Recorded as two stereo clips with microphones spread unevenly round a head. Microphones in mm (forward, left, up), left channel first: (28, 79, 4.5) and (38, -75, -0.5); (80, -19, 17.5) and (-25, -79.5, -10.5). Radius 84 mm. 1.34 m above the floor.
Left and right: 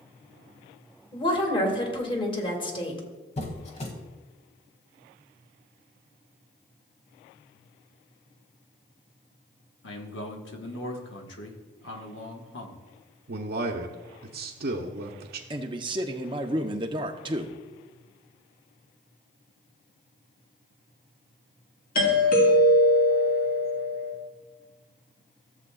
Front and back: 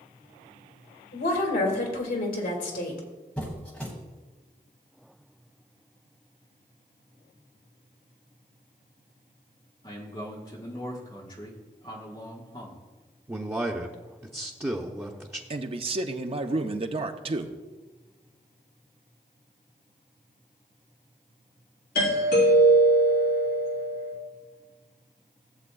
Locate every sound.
1.1 s a woman speaking: 35° left, 1.9 m
3.4 s a squeak: 90° left, 1.4 m
9.8 s a man speaking: 95° left, 1.4 m
13.3 s a man speaking: 85° right, 0.7 m
15.5 s a man speaking: 145° right, 0.6 m
21.9 s a doorbell: 65° left, 4 m